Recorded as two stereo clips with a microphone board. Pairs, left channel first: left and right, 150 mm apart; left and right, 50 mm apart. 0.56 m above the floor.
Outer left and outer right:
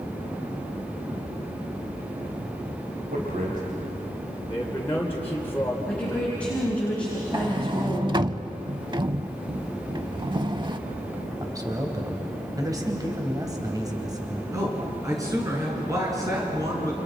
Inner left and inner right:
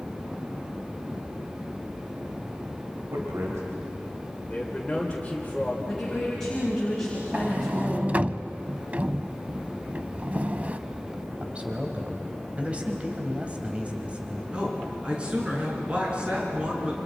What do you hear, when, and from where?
3.1 s a man speaking: 70° right (ahead or behind), 3 m
4.5 s a man speaking: 15° left (ahead or behind), 2.5 m
5.9 s a woman speaking: 10° left (ahead or behind), 4.5 m
7.3 s a sliding door: 30° right (ahead or behind), 0.5 m
11.4 s a man speaking: 25° right (ahead or behind), 3.5 m
14.5 s a man speaking: 25° right (ahead or behind), 7 m